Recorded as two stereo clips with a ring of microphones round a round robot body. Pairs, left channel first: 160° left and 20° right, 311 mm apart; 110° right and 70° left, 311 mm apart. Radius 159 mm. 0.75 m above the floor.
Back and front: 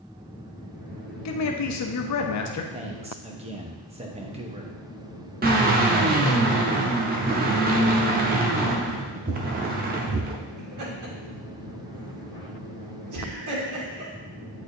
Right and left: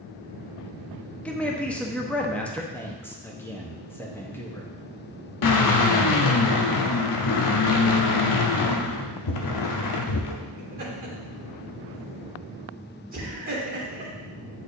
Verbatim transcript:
Give me a piece of your bread, master. Thanks again, said Vancouver.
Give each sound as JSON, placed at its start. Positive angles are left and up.
{"t": 1.2, "sound": "a man speaking", "azimuth_deg": 160, "distance_m": 0.8}
{"t": 2.7, "sound": "a man speaking", "azimuth_deg": -45, "distance_m": 0.9}
{"t": 5.4, "sound": "a drill", "azimuth_deg": -85, "distance_m": 0.8}
{"t": 10.6, "sound": "laughter", "azimuth_deg": 5, "distance_m": 2.5}